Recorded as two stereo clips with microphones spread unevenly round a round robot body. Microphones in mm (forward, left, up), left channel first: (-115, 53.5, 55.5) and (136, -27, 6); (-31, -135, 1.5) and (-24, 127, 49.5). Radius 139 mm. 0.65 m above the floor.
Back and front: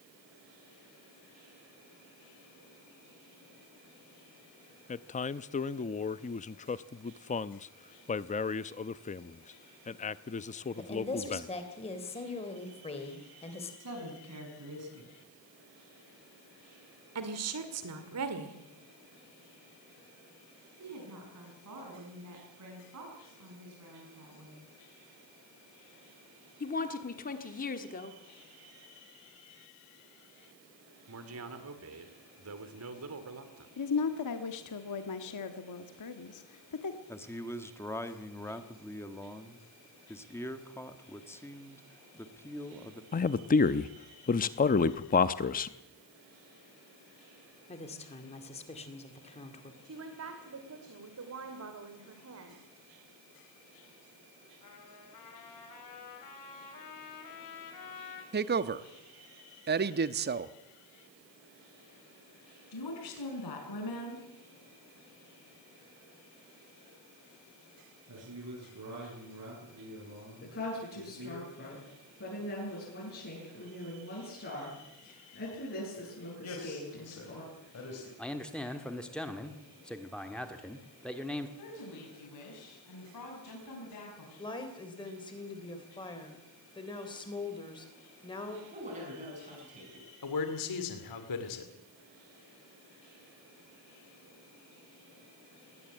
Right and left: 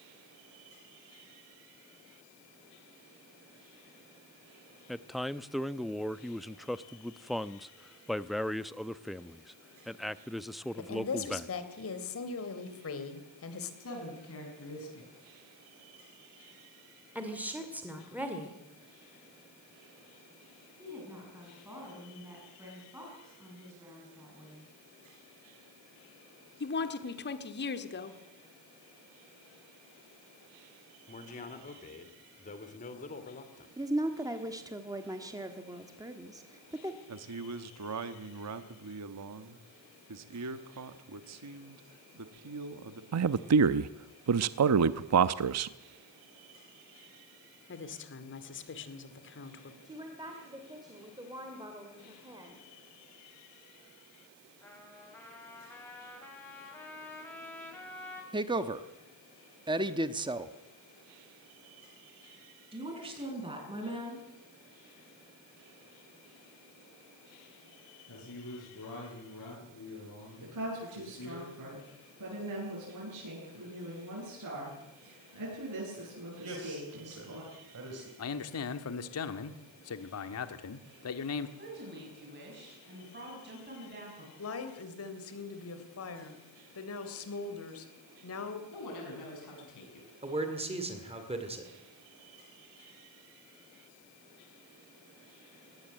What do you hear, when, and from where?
4.9 s a man speaking: 155° right, 0.6 m
10.8 s a woman speaking: 125° right, 2.5 m
13.8 s a man speaking: 50° right, 5.5 m
17.1 s a woman speaking: straight ahead, 2 m
20.8 s a woman speaking: 5° left, 6.5 m
26.6 s a woman speaking: 135° right, 1.5 m
31.1 s a man speaking: 35° right, 2.5 m
33.8 s a woman speaking: 170° left, 1.5 m
37.1 s a man speaking: 75° left, 1.6 m
43.1 s a man speaking: 100° left, 0.7 m
47.7 s a woman speaking: 125° right, 2 m
49.9 s a woman speaking: 10° left, 2.5 m
54.6 s a trumpet: 175° right, 4.5 m
58.3 s a woman speaking: 10° left, 0.8 m
62.7 s a woman speaking: 160° left, 6 m
68.1 s a man speaking: 50° right, 8.5 m
70.4 s a woman speaking: 115° left, 9 m
76.4 s a man speaking: 125° left, 4 m
78.2 s a man speaking: 105° right, 1.3 m
81.6 s a woman speaking: 140° left, 6 m
84.4 s a woman speaking: 120° right, 3 m
88.7 s a woman speaking: 80° right, 6.5 m
90.2 s a man speaking: 160° left, 2.5 m